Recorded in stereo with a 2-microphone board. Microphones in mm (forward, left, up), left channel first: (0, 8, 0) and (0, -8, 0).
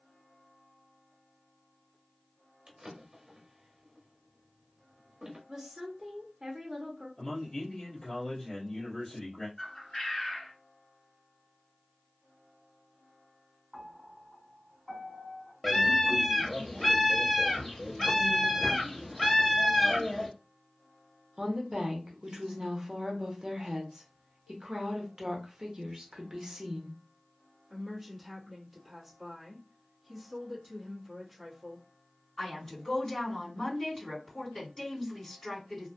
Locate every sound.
2.7 s a drawer: 60° right (ahead or behind), 0.7 m
5.5 s a woman speaking: 40° right (ahead or behind), 0.8 m
7.2 s a man speaking: 25° left (ahead or behind), 1.3 m
9.6 s a bird: 25° left (ahead or behind), 1.4 m
13.7 s a piano: 10° left (ahead or behind), 2 m
15.6 s a scream: 10° left (ahead or behind), 0.8 m
21.4 s a woman speaking: 45° right (ahead or behind), 0.9 m
27.7 s a woman speaking: 10° right (ahead or behind), 1.1 m
32.4 s a woman speaking: 5° left (ahead or behind), 2.0 m